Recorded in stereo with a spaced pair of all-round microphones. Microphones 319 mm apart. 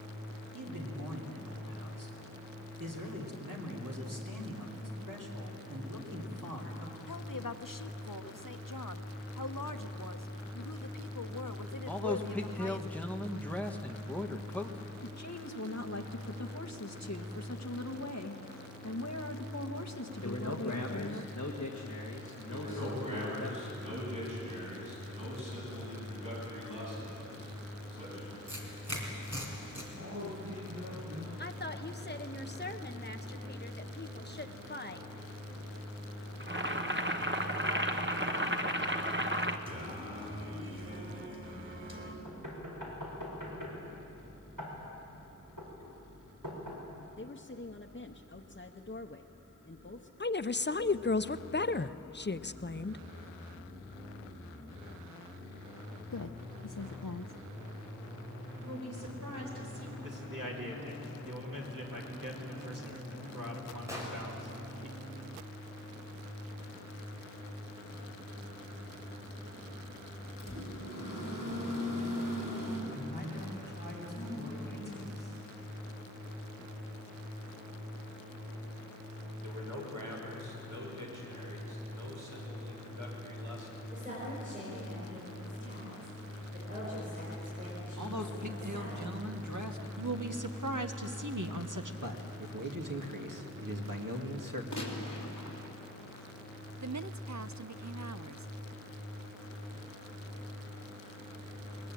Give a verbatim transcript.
He had been born in the house. His earliest memory was of standing on its threshold and looking far up. Tell me about the sheepfold of Saint John, how large it was, and who the people were within it. All those pigtailed gentlemen dressed in embroidered coats. James will not like to put the horses to for such a little way. And where are the poor horses to be? There were no grammars, no dictionaries, no no grammars, no dictionaries, no simple introductory lessons. I thought you said in your sermon, Master Peter, that people shouldn't fight. They were sitting on a bench outside the doorway, and both... I never saw you girls work better, she exclaimed. Good, he says it has. We'll be surprised to see... This is the idea, Kate. You'll admit that if I can get the person to throw out upon these balance. Will be surprised to see me on such a but if wages increase, it is by no means certain. The minutes passed and became hours.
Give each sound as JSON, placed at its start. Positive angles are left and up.
{"t": 0.5, "sound": "a man speaking", "side_deg": -80, "distance_m": 3.0}
{"t": 7.1, "sound": "a woman speaking", "side_deg": 80, "distance_m": 1.0}
{"t": 11.9, "sound": "a man speaking", "side_deg": 5, "distance_m": 1.5}
{"t": 15.0, "sound": "a woman speaking", "side_deg": 55, "distance_m": 1.7}
{"t": 20.2, "sound": "a man speaking", "side_deg": 60, "distance_m": 1.4}
{"t": 22.5, "sound": "a man speaking", "side_deg": -75, "distance_m": 9.0}
{"t": 28.5, "sound": "tearing paper", "side_deg": -70, "distance_m": 3.5}
{"t": 29.9, "sound": "a man speaking", "side_deg": -50, "distance_m": 9.5}
{"t": 31.4, "sound": "a woman speaking", "side_deg": 30, "distance_m": 1.2}
{"t": 36.4, "sound": "boiling", "side_deg": -35, "distance_m": 1.0}
{"t": 39.7, "sound": "singing", "side_deg": -40, "distance_m": 3.0}
{"t": 42.2, "sound": "knocking", "side_deg": -85, "distance_m": 5.0}
{"t": 47.2, "sound": "a woman speaking", "side_deg": 35, "distance_m": 0.8}
{"t": 50.2, "sound": "a woman speaking", "side_deg": 35, "distance_m": 0.6}
{"t": 56.1, "sound": "a woman speaking", "side_deg": 75, "distance_m": 0.6}
{"t": 58.6, "sound": "a woman speaking", "side_deg": -60, "distance_m": 4.5}
{"t": 60.0, "sound": "a man speaking", "side_deg": -80, "distance_m": 3.5}
{"t": 63.9, "sound": "an explosion", "side_deg": -10, "distance_m": 5.0}
{"t": 70.4, "sound": "a microwave", "side_deg": 55, "distance_m": 6.0}
{"t": 72.9, "sound": "a man speaking", "side_deg": 30, "distance_m": 6.5}
{"t": 79.4, "sound": "a man speaking", "side_deg": -70, "distance_m": 6.0}
{"t": 83.9, "sound": "a woman speaking", "side_deg": -25, "distance_m": 5.0}
{"t": 88.0, "sound": "a man speaking", "side_deg": -60, "distance_m": 1.9}
{"t": 90.0, "sound": "a woman speaking", "side_deg": -70, "distance_m": 1.1}
{"t": 92.0, "sound": "a man speaking", "side_deg": -80, "distance_m": 1.9}
{"t": 94.7, "sound": "a gunshot", "side_deg": 60, "distance_m": 2.5}
{"t": 96.8, "sound": "a woman speaking", "side_deg": -60, "distance_m": 0.5}